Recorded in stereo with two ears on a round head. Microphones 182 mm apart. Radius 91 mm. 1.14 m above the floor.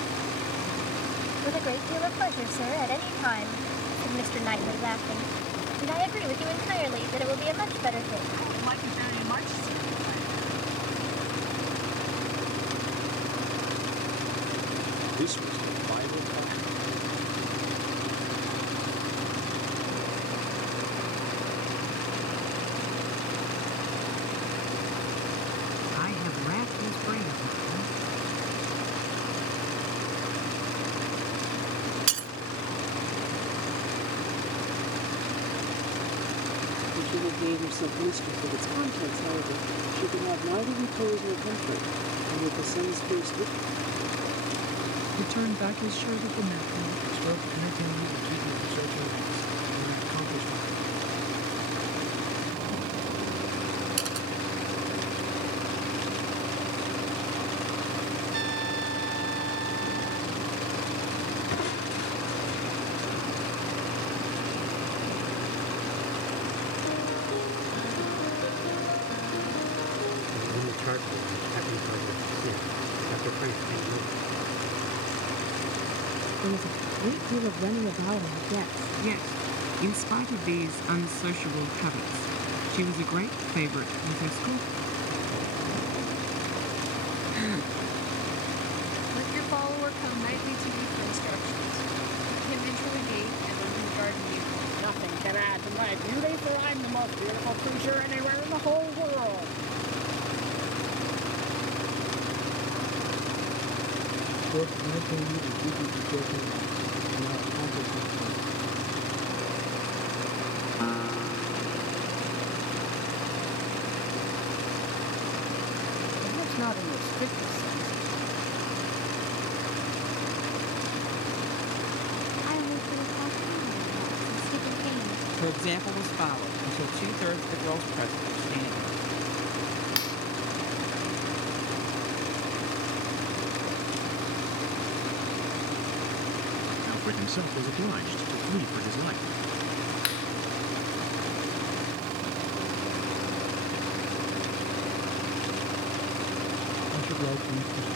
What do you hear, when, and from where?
1.4 s a woman speaking: 15° left (ahead or behind); by 8.2 s 15° right (ahead or behind)
8.3 s a woman speaking: 75° right (ahead or behind)
15.2 s a man speaking: 60° right (ahead or behind)
25.9 s a man speaking: 50° left (ahead or behind)
32.1 s breaking glass: 70° right (ahead or behind)
37.0 s a woman speaking: 30° right (ahead or behind)
45.2 s a woman speaking: 50° right (ahead or behind)
47.0 s a man speaking: 65° right (ahead or behind)
54.0 s a camera shutter: 90° right
58.3 s a trumpet: 60° right (ahead or behind)
61.5 s crushing: 60° left (ahead or behind)
66.8 s a piano: 60° left (ahead or behind)
70.3 s a man speaking: 55° right (ahead or behind)
76.4 s a woman speaking: 50° right (ahead or behind)
79.0 s a woman speaking: 50° right (ahead or behind)
87.3 s a gasp: 10° right (ahead or behind)
89.1 s a woman speaking: 50° left (ahead or behind)
94.8 s a woman speaking: 35° right (ahead or behind)
104.3 s a man speaking: 25° left (ahead or behind)
110.8 s a guitar: 10° left (ahead or behind)
116.2 s a man speaking: 30° left (ahead or behind)
122.4 s a woman speaking: 75° left (ahead or behind)
125.4 s a woman speaking: 35° left (ahead or behind)
130.0 s a clap: 25° left (ahead or behind)
136.9 s a man speaking: 70° right (ahead or behind)
140.1 s a clap: 70° left (ahead or behind)
146.9 s a man speaking: 30° left (ahead or behind)